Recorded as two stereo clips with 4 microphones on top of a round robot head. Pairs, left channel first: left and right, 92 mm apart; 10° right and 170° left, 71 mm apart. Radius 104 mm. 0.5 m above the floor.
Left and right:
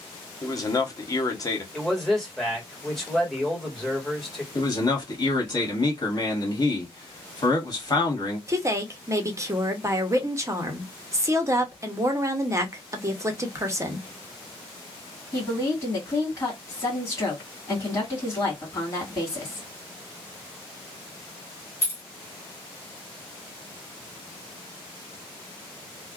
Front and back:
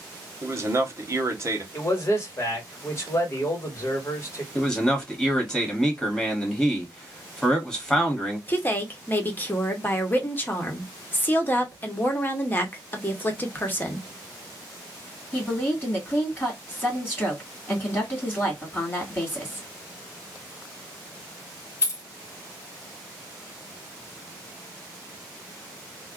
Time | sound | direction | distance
0.4 | a man speaking | 130° left | 1.1 m
1.7 | a man speaking | 5° left | 1.6 m
4.5 | a man speaking | 70° left | 1.8 m
8.5 | a woman speaking | 55° right | 0.9 m
15.3 | a woman speaking | 50° left | 1.7 m
21.8 | keys jangling | 35° left | 0.9 m